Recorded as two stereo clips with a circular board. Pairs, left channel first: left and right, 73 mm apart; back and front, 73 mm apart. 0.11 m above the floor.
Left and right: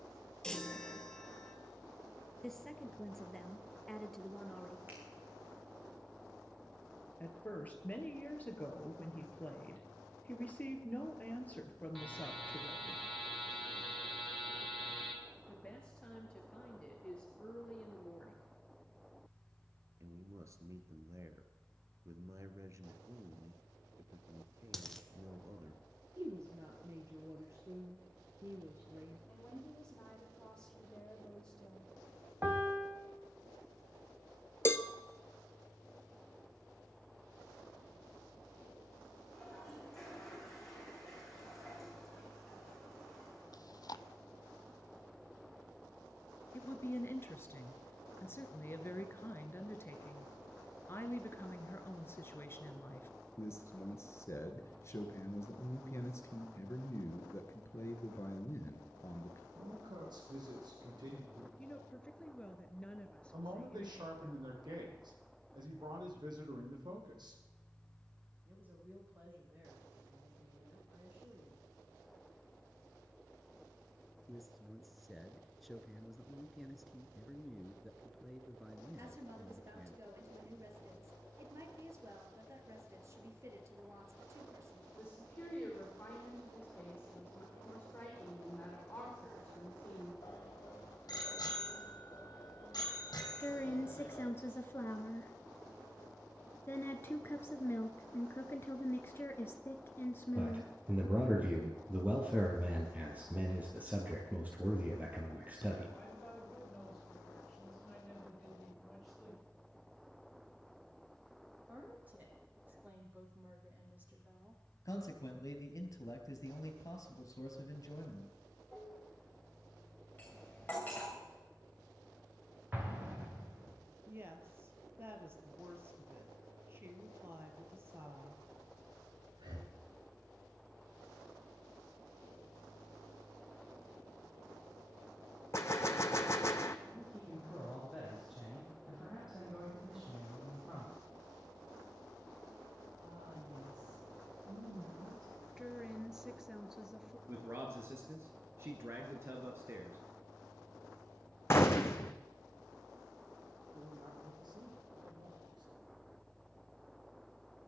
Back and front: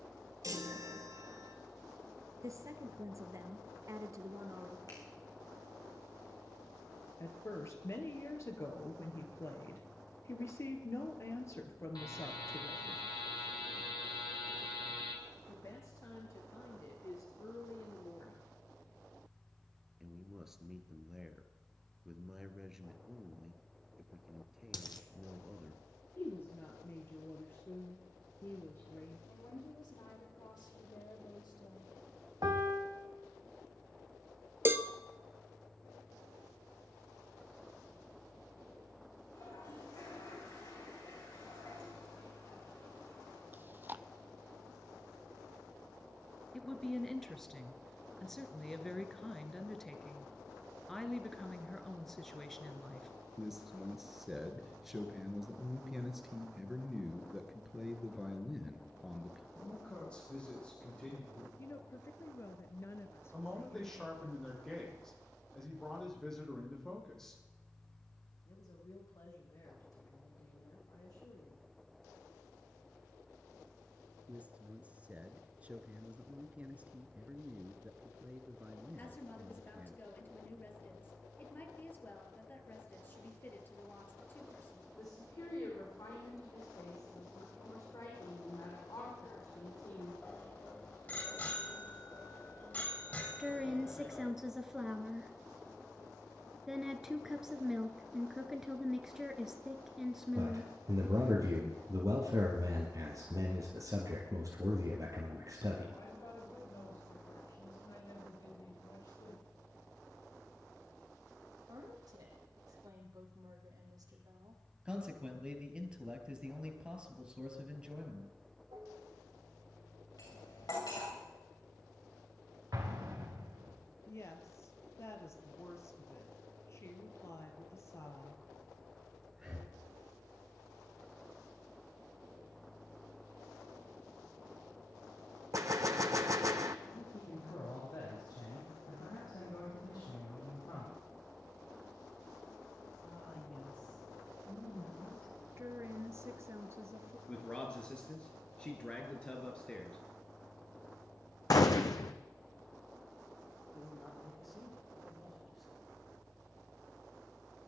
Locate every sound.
0.4 s a chime: 10° left, 1.3 m
2.4 s a woman speaking: 5° left, 1.6 m
4.9 s a finger snap: 155° right, 5.5 m
7.2 s a woman speaking: 150° left, 2.5 m
11.9 s a buzzer: straight behind, 2.5 m
15.5 s a woman speaking: 160° left, 2 m
20.0 s a man speaking: 80° right, 1.5 m
24.7 s a dropped coin: 175° left, 1.0 m
26.2 s a woman speaking: 130° right, 1.9 m
29.3 s a woman speaking: 170° left, 4 m
32.4 s a piano: 25° right, 2.0 m
34.6 s a cowbell: 45° left, 0.7 m
39.3 s a toilet flushing: 175° left, 8 m
43.5 s chewing: 60° left, 0.6 m
46.5 s a woman speaking: 100° left, 1.4 m
53.4 s a man speaking: 85° left, 1.9 m
59.5 s a man speaking: 105° right, 5 m
61.6 s a woman speaking: 155° left, 1.3 m
63.3 s a man speaking: 95° right, 4 m
68.5 s a woman speaking: 155° right, 6 m
74.3 s a man speaking: straight ahead, 1.1 m
79.0 s a woman speaking: 125° right, 2.5 m
85.0 s a woman speaking: 150° left, 5 m
90.2 s a bicycle bell: 115° left, 2.5 m
93.4 s a woman speaking: 80° left, 1.2 m
100.3 s a man speaking: 25° right, 2.5 m
106.0 s a woman speaking: straight behind, 8 m
111.7 s a woman speaking: 25° right, 5 m
114.8 s a man speaking: 70° left, 2.5 m
118.7 s dishes clattering: 5° right, 5.5 m
120.2 s cutlery clinking: 160° left, 8 m
122.7 s an explosion: 30° right, 4.5 m
124.1 s a woman speaking: 140° right, 2.5 m
129.3 s breathing: 85° right, 7 m
135.5 s a gunshot: 40° left, 1.0 m
136.9 s a man speaking: 175° right, 5 m
143.0 s a woman speaking: 110° right, 7.5 m
145.6 s a woman speaking: 10° right, 1.4 m
147.3 s a man speaking: 115° right, 2 m
151.5 s a gunshot: 145° left, 1.2 m
153.7 s a man speaking: 90° right, 5 m